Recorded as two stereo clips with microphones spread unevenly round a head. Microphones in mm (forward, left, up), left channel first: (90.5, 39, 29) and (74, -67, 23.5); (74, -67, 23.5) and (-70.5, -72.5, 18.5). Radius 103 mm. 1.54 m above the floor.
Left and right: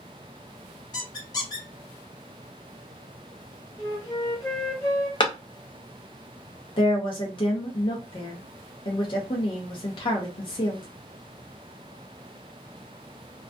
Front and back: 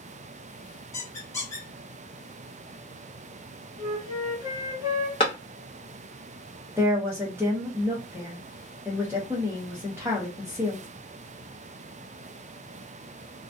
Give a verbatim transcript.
There was a dim nook there, in which Eponine was entirely concealed.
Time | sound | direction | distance
0.9 | a squeak | 65° left | 0.8 m
3.8 | a flute | 145° left | 1.4 m
5.2 | a clap | 60° left | 0.6 m
6.8 | a woman speaking | 105° left | 0.6 m